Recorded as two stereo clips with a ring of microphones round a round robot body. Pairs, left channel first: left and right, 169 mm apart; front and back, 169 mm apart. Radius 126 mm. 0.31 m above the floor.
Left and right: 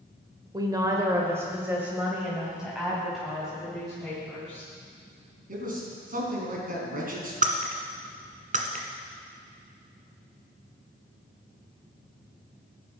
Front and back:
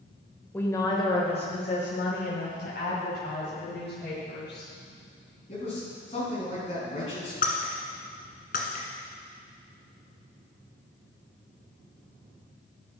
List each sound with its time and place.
0.5 s a woman speaking: 65° right, 1.5 m; by 4.7 s straight ahead, 4 m
5.5 s a man speaking: 60° right, 4 m
7.4 s breaking glass: 50° right, 1.4 m